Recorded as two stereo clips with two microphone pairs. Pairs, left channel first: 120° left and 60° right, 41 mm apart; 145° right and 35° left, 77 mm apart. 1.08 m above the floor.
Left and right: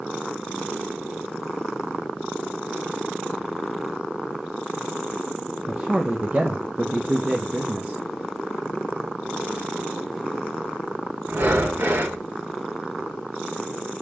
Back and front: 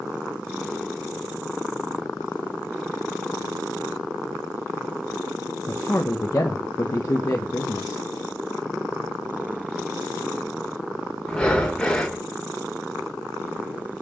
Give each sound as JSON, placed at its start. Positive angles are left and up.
{"t": 5.7, "sound": "a man speaking", "azimuth_deg": -110, "distance_m": 0.8}
{"t": 11.3, "sound": "breathing", "azimuth_deg": -70, "distance_m": 1.2}